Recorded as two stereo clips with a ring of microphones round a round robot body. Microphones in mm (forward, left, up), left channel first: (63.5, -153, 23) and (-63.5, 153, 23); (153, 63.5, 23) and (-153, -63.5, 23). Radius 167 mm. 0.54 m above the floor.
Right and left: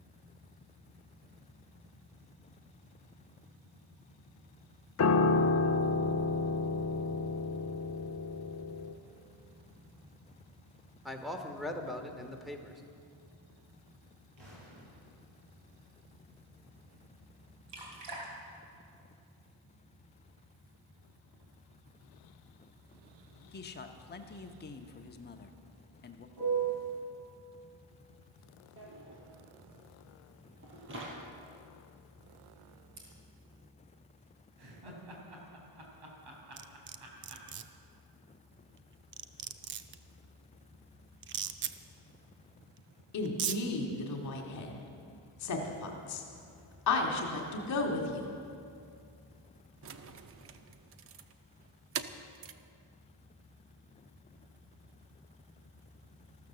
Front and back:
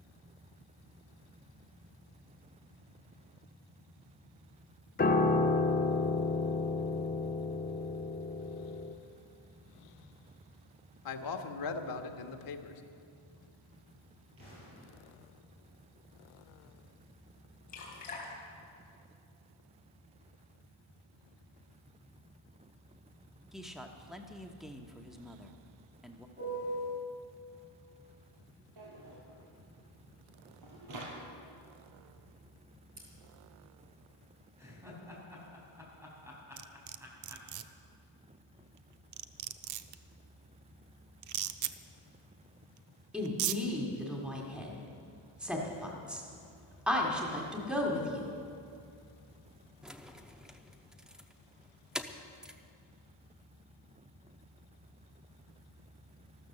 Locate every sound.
5.0 s a piano: 35° right, 0.8 m
11.1 s a man speaking: 25° left, 1.3 m
14.4 s an explosion: 150° left, 7.5 m
17.7 s dripping: 90° left, 3.5 m
23.5 s a man speaking: 70° right, 0.9 m
26.4 s a piano: 135° left, 5.5 m
28.8 s a drawer: 170° left, 3.5 m
33.0 s scissors: 140° left, 3.5 m
34.6 s laughter: 120° left, 4.5 m
36.6 s cutlery clinking: 170° left, 0.6 m
43.1 s a woman speaking: 70° right, 1.8 m
49.8 s keys jangling: 115° left, 0.7 m